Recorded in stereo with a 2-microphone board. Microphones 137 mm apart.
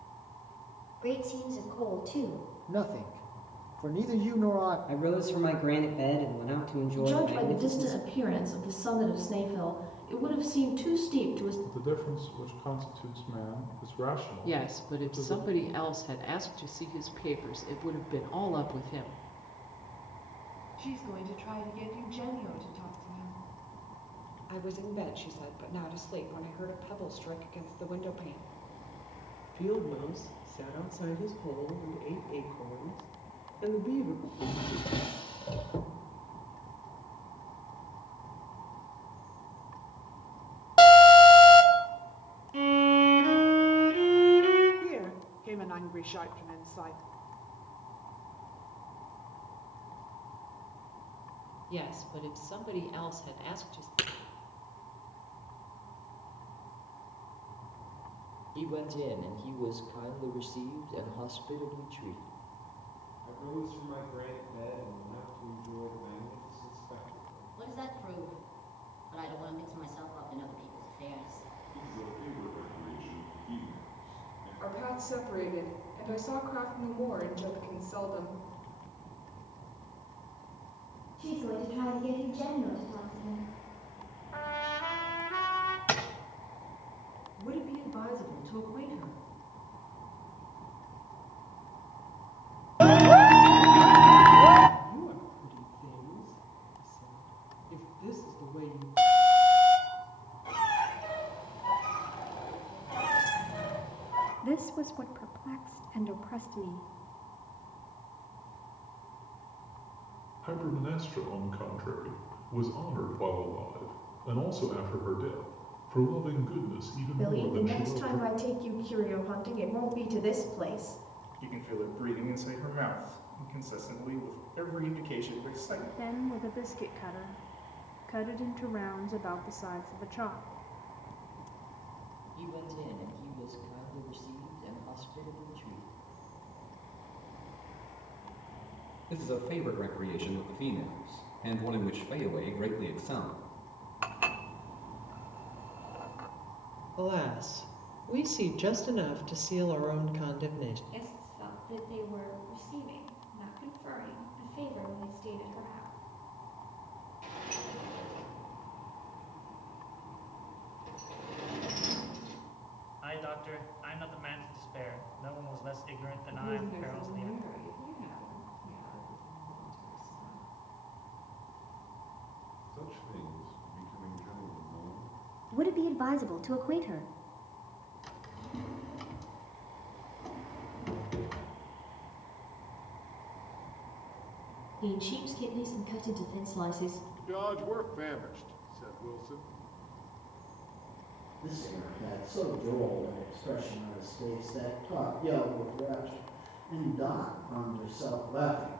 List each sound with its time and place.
1.0 s a woman speaking: 60° left (ahead or behind), 2.5 m; by 2.5 s 65° left (ahead or behind), 2.5 m
2.7 s a man speaking: 25° right (ahead or behind), 0.9 m
4.9 s a man speaking: 75° left (ahead or behind), 2.5 m
7.0 s a woman speaking: 10° right (ahead or behind), 5 m
11.7 s a man speaking: 35° left (ahead or behind), 1.2 m
14.4 s a woman speaking: 30° left (ahead or behind), 0.9 m
20.8 s a woman speaking: 5° right (ahead or behind), 4.5 m
24.5 s a woman speaking: 45° left (ahead or behind), 1.9 m
29.4 s a woman speaking: 60° left (ahead or behind), 1.6 m
34.2 s a drawer: 40° left (ahead or behind), 0.7 m
40.8 s an alarm: 30° left (ahead or behind), 0.8 m
42.5 s a violin: 70° right (ahead or behind), 1.6 m
44.8 s a woman speaking: 10° left (ahead or behind), 1.1 m
51.7 s a woman speaking: 45° left (ahead or behind), 1.6 m
54.0 s tapping: 45° left (ahead or behind), 1.9 m
58.5 s a man speaking: 50° right (ahead or behind), 1.7 m
63.2 s a man speaking: 55° right (ahead or behind), 4.5 m
67.6 s a woman speaking: 5° right (ahead or behind), 4.5 m
71.7 s a man speaking: 45° right (ahead or behind), 6.5 m
74.6 s a woman speaking: 25° left (ahead or behind), 5.5 m
81.2 s a woman speaking: 5° left (ahead or behind), 5.5 m
84.3 s a trumpet: 25° left (ahead or behind), 1.7 m
85.9 s tapping: 15° left (ahead or behind), 2 m
87.4 s a woman speaking: 15° left (ahead or behind), 5.5 m
92.8 s a clap: 10° right (ahead or behind), 0.5 m
94.8 s a woman speaking: 45° left (ahead or behind), 3 m
99.0 s an alarm: 15° right (ahead or behind), 1.2 m
100.5 s a squeak: 35° left (ahead or behind), 2.0 m
104.4 s a woman speaking: 10° left (ahead or behind), 0.8 m
110.4 s a man speaking: centre (ahead or behind), 1.9 m
117.2 s a woman speaking: centre (ahead or behind), 5.5 m
121.4 s a man speaking: 60° right (ahead or behind), 3.5 m
126.0 s a woman speaking: 20° left (ahead or behind), 0.7 m
132.4 s a man speaking: 60° right (ahead or behind), 3.5 m
139.1 s a man speaking: 55° left (ahead or behind), 3 m
144.0 s dishes clattering: 15° right (ahead or behind), 0.6 m
147.0 s a woman speaking: 55° right (ahead or behind), 1.3 m
150.9 s a woman speaking: 45° right (ahead or behind), 4.5 m
157.2 s a sliding door: 70° right (ahead or behind), 4.5 m
163.0 s a man speaking: 5° right (ahead or behind), 2.5 m
166.3 s a woman speaking: 70° right (ahead or behind), 5 m
172.7 s a man speaking: 5° right (ahead or behind), 6.5 m
175.5 s a woman speaking: 20° right (ahead or behind), 0.8 m
178.0 s a drawer: centre (ahead or behind), 1.4 m
184.8 s a woman speaking: 35° left (ahead or behind), 4 m
187.3 s a man speaking: 5° left (ahead or behind), 1.4 m
191.4 s a man speaking: 20° right (ahead or behind), 6 m